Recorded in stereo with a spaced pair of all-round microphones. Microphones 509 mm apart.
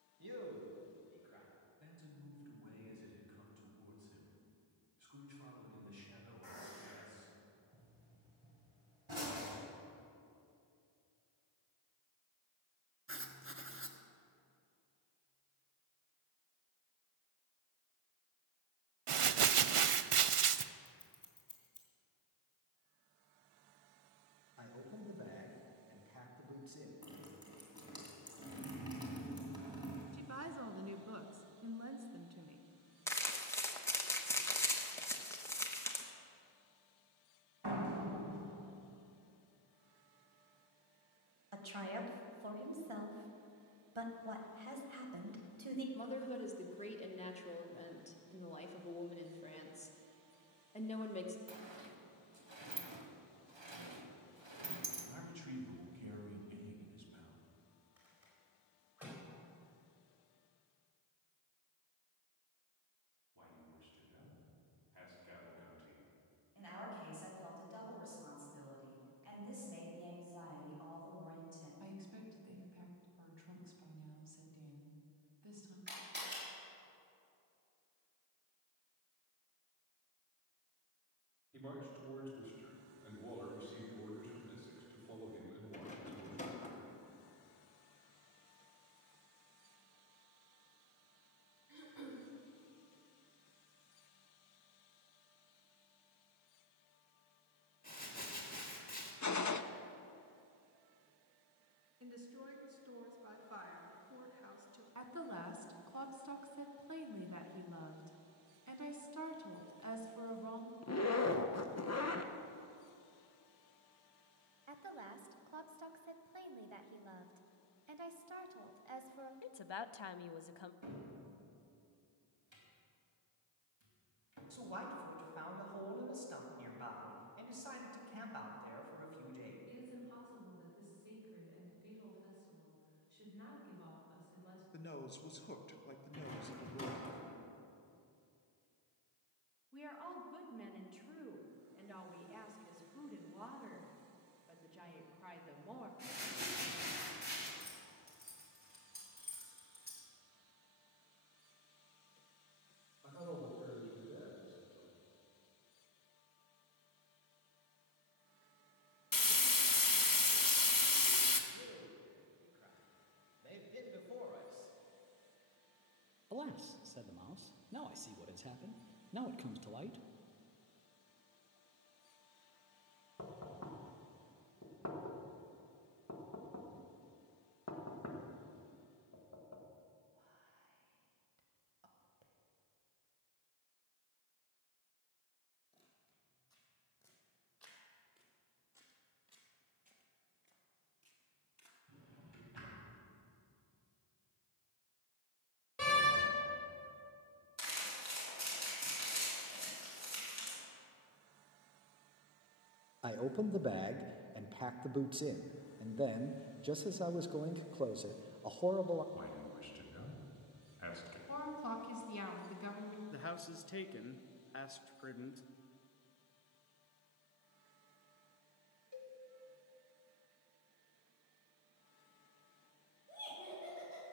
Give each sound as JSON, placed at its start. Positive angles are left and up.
{"t": 0.2, "sound": "a man speaking", "side_deg": -45, "distance_m": 2.5}
{"t": 1.8, "sound": "a man speaking", "side_deg": -60, "distance_m": 4.0}
{"t": 6.4, "sound": "a gunshot", "side_deg": -85, "distance_m": 5.0}
{"t": 7.7, "sound": "a pop", "side_deg": -65, "distance_m": 4.0}
{"t": 13.1, "sound": "writing", "side_deg": -25, "distance_m": 1.0}
{"t": 19.1, "sound": "crumpling", "side_deg": -80, "distance_m": 0.5}
{"t": 20.9, "sound": "scissors", "side_deg": 35, "distance_m": 1.7}
{"t": 24.6, "sound": "a man speaking", "side_deg": -40, "distance_m": 1.8}
{"t": 27.0, "sound": "dripping", "side_deg": -10, "distance_m": 2.5}
{"t": 30.1, "sound": "a woman speaking", "side_deg": -30, "distance_m": 0.9}
{"t": 33.1, "sound": "crumpling", "side_deg": 5, "distance_m": 1.1}
{"t": 37.6, "sound": "a door slam", "side_deg": -50, "distance_m": 1.5}
{"t": 41.5, "sound": "a woman speaking", "side_deg": -65, "distance_m": 1.6}
{"t": 46.0, "sound": "a woman speaking", "side_deg": 15, "distance_m": 1.5}
{"t": 51.5, "sound": "a sliding door", "side_deg": -60, "distance_m": 1.0}
{"t": 55.1, "sound": "a man speaking", "side_deg": -65, "distance_m": 2.0}
{"t": 58.0, "sound": "a rattle", "side_deg": -5, "distance_m": 4.0}
{"t": 63.4, "sound": "a man speaking", "side_deg": -45, "distance_m": 4.5}
{"t": 66.5, "sound": "a woman speaking", "side_deg": -50, "distance_m": 6.0}
{"t": 71.8, "sound": "a woman speaking", "side_deg": -55, "distance_m": 2.5}
{"t": 75.9, "sound": "a camera shutter", "side_deg": -20, "distance_m": 3.5}
{"t": 81.5, "sound": "a man speaking", "side_deg": 5, "distance_m": 4.5}
{"t": 85.7, "sound": "a rattle", "side_deg": 15, "distance_m": 1.4}
{"t": 91.7, "sound": "throat clearing", "side_deg": -45, "distance_m": 3.0}
{"t": 97.8, "sound": "crumpling", "side_deg": 15, "distance_m": 2.5}
{"t": 99.2, "sound": "a gunshot", "side_deg": 35, "distance_m": 0.6}
{"t": 102.0, "sound": "a woman speaking", "side_deg": -30, "distance_m": 2.0}
{"t": 105.0, "sound": "a woman speaking", "side_deg": -35, "distance_m": 1.3}
{"t": 110.8, "sound": "a zipper", "side_deg": 30, "distance_m": 0.8}
{"t": 114.7, "sound": "a woman speaking", "side_deg": -65, "distance_m": 1.0}
{"t": 119.4, "sound": "a woman speaking", "side_deg": 60, "distance_m": 0.6}
{"t": 120.8, "sound": "a cupboard door", "side_deg": -60, "distance_m": 3.0}
{"t": 124.5, "sound": "a man speaking", "side_deg": -60, "distance_m": 2.5}
{"t": 129.7, "sound": "a woman speaking", "side_deg": -20, "distance_m": 5.5}
{"t": 134.7, "sound": "a man speaking", "side_deg": 20, "distance_m": 1.2}
{"t": 136.1, "sound": "a rattle", "side_deg": 15, "distance_m": 4.0}
{"t": 139.7, "sound": "a woman speaking", "side_deg": 0, "distance_m": 2.0}
{"t": 146.0, "sound": "crumpling", "side_deg": -20, "distance_m": 3.5}
{"t": 147.6, "sound": "keys jangling", "side_deg": -20, "distance_m": 3.0}
{"t": 153.0, "sound": "a man speaking", "side_deg": -15, "distance_m": 4.5}
{"t": 159.1, "sound": "frying", "side_deg": 40, "distance_m": 1.0}
{"t": 161.5, "sound": "a man speaking", "side_deg": -70, "distance_m": 1.6}
{"t": 166.3, "sound": "a man speaking", "side_deg": -15, "distance_m": 0.6}
{"t": 173.2, "sound": "knocking", "side_deg": 30, "distance_m": 1.5}
{"t": 180.1, "sound": "whispering", "side_deg": -65, "distance_m": 1.1}
{"t": 185.7, "sound": "footsteps", "side_deg": 10, "distance_m": 4.0}
{"t": 191.9, "sound": "a drawer", "side_deg": -55, "distance_m": 5.0}
{"t": 195.8, "sound": "a door slam", "side_deg": 15, "distance_m": 5.0}
{"t": 197.6, "sound": "crumpling", "side_deg": -30, "distance_m": 4.0}
{"t": 203.0, "sound": "a man speaking", "side_deg": -10, "distance_m": 0.6}
{"t": 209.1, "sound": "a man speaking", "side_deg": 30, "distance_m": 1.8}
{"t": 211.3, "sound": "a woman speaking", "side_deg": 35, "distance_m": 1.5}
{"t": 213.1, "sound": "a man speaking", "side_deg": 25, "distance_m": 0.5}
{"t": 218.9, "sound": "a cowbell", "side_deg": -55, "distance_m": 1.9}
{"t": 223.1, "sound": "laughter", "side_deg": -15, "distance_m": 5.0}